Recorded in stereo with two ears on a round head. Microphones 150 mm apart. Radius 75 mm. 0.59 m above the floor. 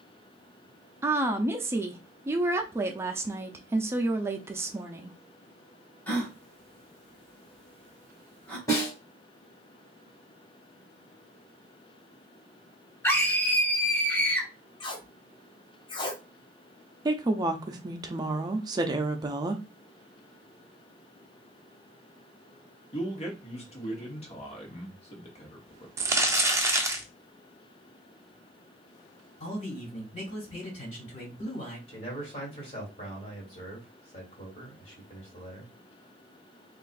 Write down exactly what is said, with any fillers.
Ah, Missy, you were up late last night, and so you're late this morning. Take a walk with me tomorrow, said Arabella. You'll get used to it in time, said the caterpillar. All the evening, Nicholas paid attention to a blue-eyed... She never signs herself, Brown, I observe, said Clover as she finished the letter.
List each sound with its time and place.
1.0 s a woman speaking: 15° right (ahead or behind), 0.6 m
6.1 s a gasp: 10° left (ahead or behind), 1.6 m
8.7 s a snare drum: 20° left (ahead or behind), 2.5 m
13.0 s a scream: 15° left (ahead or behind), 2.5 m
14.8 s tape being pulled: 30° left (ahead or behind), 0.7 m
17.1 s a woman speaking: 20° right (ahead or behind), 0.6 m
22.9 s a man speaking: 40° left (ahead or behind), 1.3 m
26.0 s crumpling: 15° right (ahead or behind), 0.6 m
29.4 s a man speaking: 45° left (ahead or behind), 2 m
31.9 s a man speaking: 35° left (ahead or behind), 1.9 m